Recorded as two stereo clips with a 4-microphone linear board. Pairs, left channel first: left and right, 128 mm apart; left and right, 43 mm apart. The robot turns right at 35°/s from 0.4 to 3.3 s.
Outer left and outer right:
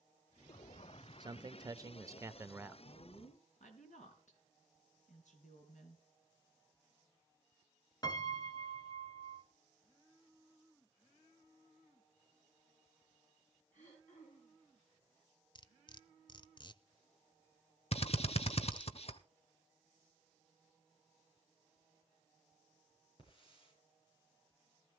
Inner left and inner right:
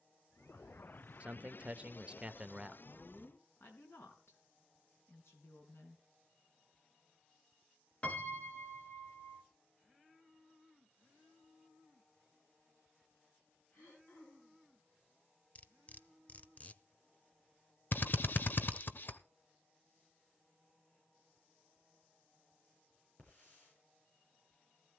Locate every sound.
1.2 s a man speaking: 80° right, 0.9 m; by 2.8 s 25° right, 0.9 m
2.9 s a woman speaking: 65° left (ahead or behind), 4 m; by 6.0 s 75° left (ahead or behind), 4 m
8.0 s a piano: 30° left (ahead or behind), 1.8 m
13.7 s throat clearing: 75° left (ahead or behind), 10 m
15.6 s cutlery clinking: 35° left (ahead or behind), 0.7 m
17.9 s a drill: 55° left (ahead or behind), 1.0 m
23.2 s a hiss: 45° left (ahead or behind), 7.5 m